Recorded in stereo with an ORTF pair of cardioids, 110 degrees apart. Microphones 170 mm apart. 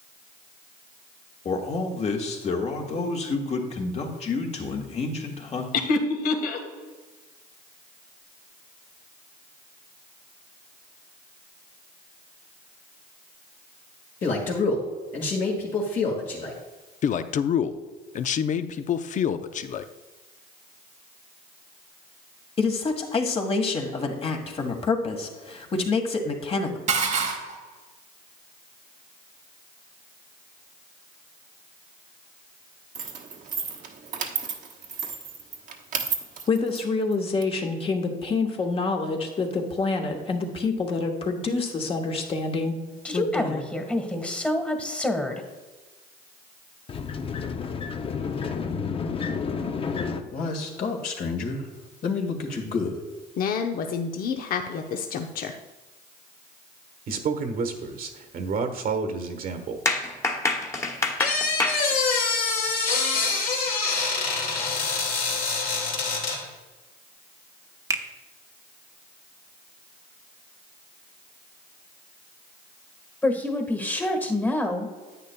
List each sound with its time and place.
1.4 s a man speaking: 40° left, 1.6 m
5.7 s laughter: 65° left, 1.6 m
14.2 s a man speaking: 55° left, 2 m
17.0 s a man speaking: 50° left, 0.6 m
22.6 s a man speaking: 35° left, 1.5 m
26.9 s dishes clattering: 45° right, 1.4 m
33.0 s keys jangling: 50° right, 1.1 m
36.5 s a woman speaking: 35° left, 1.4 m
43.0 s a woman speaking: 5° left, 1.5 m
46.9 s a sliding door: 35° left, 0.6 m
50.3 s a man speaking: 60° left, 1.8 m
53.4 s a woman speaking: 60° left, 0.8 m
57.1 s a man speaking: 55° right, 1.3 m
59.9 s a clap: 20° left, 1.3 m
61.2 s a squeak: 60° left, 2.5 m
67.9 s a finger snap: 15° right, 0.9 m
73.2 s a woman speaking: 10° left, 1.5 m